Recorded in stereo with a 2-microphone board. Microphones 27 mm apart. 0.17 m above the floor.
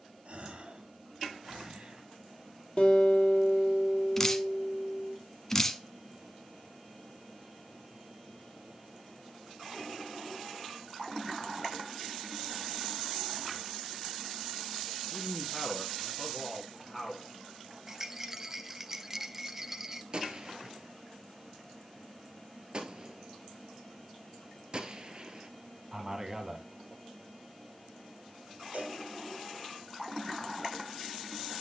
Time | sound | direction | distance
0.2 | a gasp | 50° right (ahead or behind) | 2 m
2.8 | a guitar | 40° left (ahead or behind) | 2.5 m
4.2 | dripping | 20° left (ahead or behind) | 1.0 m
15.1 | a man speaking | centre (ahead or behind) | 5.5 m
17.9 | a rattle | 10° right (ahead or behind) | 0.5 m
20.1 | a gunshot | 30° right (ahead or behind) | 1.1 m
25.9 | a man speaking | 20° right (ahead or behind) | 1.1 m
28.7 | a cowbell | 65° right (ahead or behind) | 3 m